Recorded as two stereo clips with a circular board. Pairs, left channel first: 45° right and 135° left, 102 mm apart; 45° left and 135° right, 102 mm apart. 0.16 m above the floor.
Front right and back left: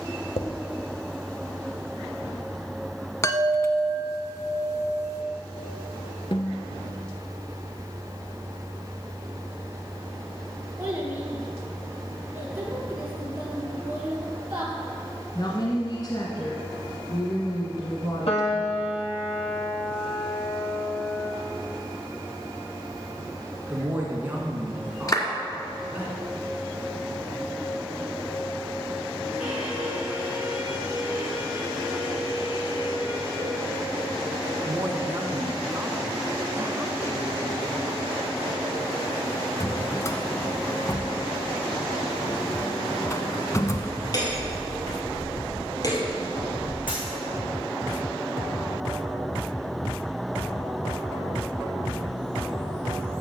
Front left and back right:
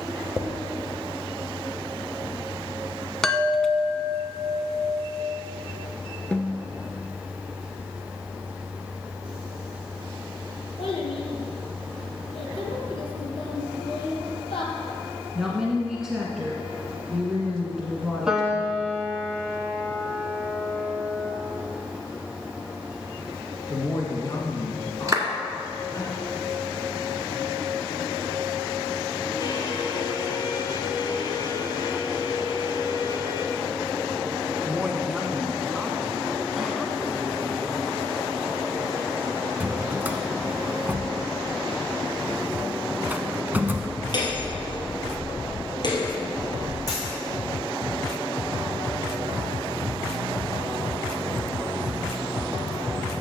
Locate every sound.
0.4 s a drawer: 40° right, 1.1 m
3.2 s a chime: 30° right, 0.7 m
6.3 s a snare drum: 30° right, 0.8 m
10.8 s a child speaking: 60° left, 3 m
15.3 s a woman speaking: 50° right, 1.3 m
18.3 s a piano: 50° right, 1.9 m
23.7 s a woman speaking: 70° left, 2.0 m
25.1 s a clap: 85° right, 1.7 m
29.4 s a violin: 65° left, 2 m
34.6 s a woman speaking: 145° left, 1.1 m
39.6 s a drawer: 75° right, 0.7 m
44.1 s hammering: 5° left, 2.5 m
46.9 s a dropped coin: 10° right, 3 m